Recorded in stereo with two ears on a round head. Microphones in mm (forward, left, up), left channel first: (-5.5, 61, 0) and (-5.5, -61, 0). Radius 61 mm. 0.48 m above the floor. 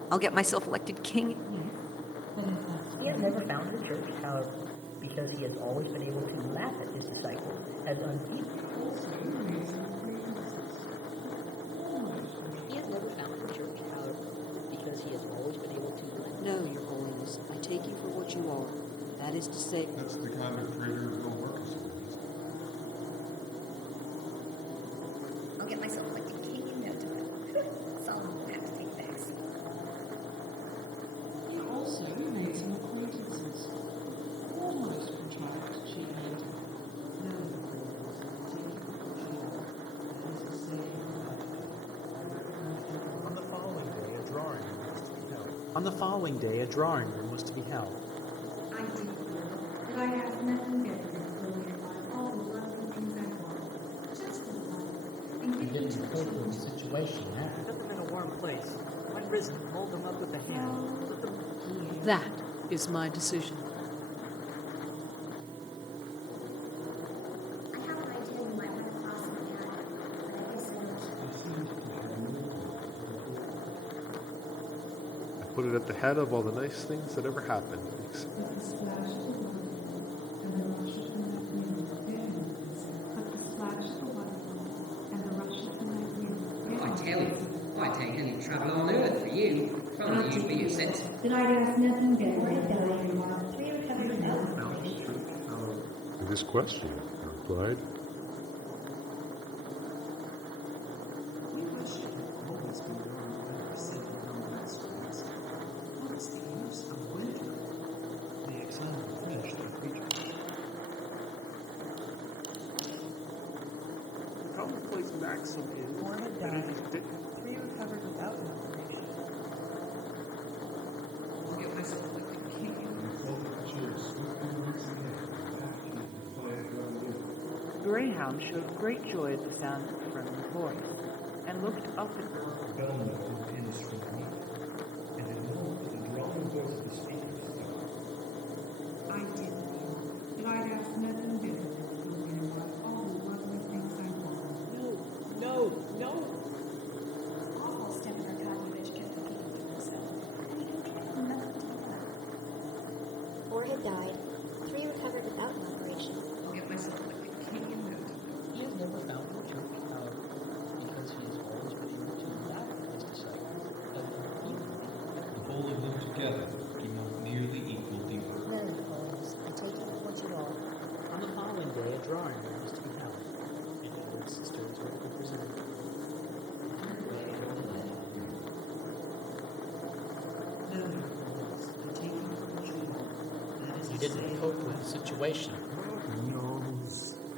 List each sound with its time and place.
0.1 s a woman speaking: centre (ahead or behind), 0.7 m
1.4 s a woman speaking: 35° right (ahead or behind), 3 m
3.0 s a man speaking: 15° right (ahead or behind), 2.5 m
8.5 s a woman speaking: 65° right (ahead or behind), 5 m
12.7 s a man speaking: 45° left (ahead or behind), 1.4 m
16.4 s a woman speaking: 35° left (ahead or behind), 0.9 m
20.0 s a man speaking: 55° left (ahead or behind), 3.5 m
25.6 s a woman speaking: 70° right (ahead or behind), 2.5 m
31.5 s a woman speaking: 35° right (ahead or behind), 4.5 m
37.2 s a woman speaking: centre (ahead or behind), 5.5 m
43.2 s a man speaking: 20° left (ahead or behind), 2 m
45.8 s a man speaking: 25° left (ahead or behind), 1.1 m
48.7 s a woman speaking: 5° right (ahead or behind), 9.5 m
55.6 s a man speaking: 35° left (ahead or behind), 2.5 m
57.7 s a man speaking: 20° left (ahead or behind), 1.7 m
60.4 s a woman speaking: 10° right (ahead or behind), 3.5 m
62.0 s a woman speaking: 5° left (ahead or behind), 0.7 m
67.7 s a woman speaking: 75° left (ahead or behind), 7.5 m
71.2 s a man speaking: 45° right (ahead or behind), 5 m
75.4 s a man speaking: centre (ahead or behind), 0.7 m
78.4 s a woman speaking: 75° left (ahead or behind), 7.5 m
83.2 s a woman speaking: 10° left (ahead or behind), 5.5 m
86.7 s a man speaking: 80° right, 7 m
90.1 s a woman speaking: 65° right (ahead or behind), 9.5 m
92.3 s a woman speaking: 60° right (ahead or behind), 3.5 m
94.0 s a man speaking: 20° right (ahead or behind), 5.5 m
96.2 s a man speaking: 30° right (ahead or behind), 0.9 m
101.5 s a woman speaking: 25° left (ahead or behind), 6 m
108.5 s a man speaking: 60° right (ahead or behind), 4 m
110.1 s a crack: 35° right (ahead or behind), 4 m
114.4 s a man speaking: 25° left (ahead or behind), 1.4 m
116.0 s a woman speaking: 20° right (ahead or behind), 2 m
121.5 s a woman speaking: 80° left, 8 m
123.0 s a man speaking: 40° right (ahead or behind), 8.5 m
127.7 s a woman speaking: 10° left (ahead or behind), 1.3 m
132.3 s a man speaking: 70° right (ahead or behind), 9.5 m
139.1 s a woman speaking: 65° left (ahead or behind), 5 m
144.7 s a woman speaking: 50° right (ahead or behind), 1.3 m
147.6 s a woman speaking: 55° left (ahead or behind), 4.5 m
153.5 s a woman speaking: 35° right (ahead or behind), 1.7 m
156.4 s a woman speaking: 70° left (ahead or behind), 7.5 m
158.5 s a man speaking: 35° left (ahead or behind), 2.5 m
165.3 s a man speaking: 45° right (ahead or behind), 4 m
168.5 s a woman speaking: 30° right (ahead or behind), 2.5 m
171.1 s a man speaking: 35° left (ahead or behind), 1.4 m
176.7 s a man speaking: 40° left (ahead or behind), 7 m
180.7 s a woman speaking: 70° left (ahead or behind), 6 m
183.9 s a man speaking: centre (ahead or behind), 2 m
185.7 s a man speaking: 20° right (ahead or behind), 1.3 m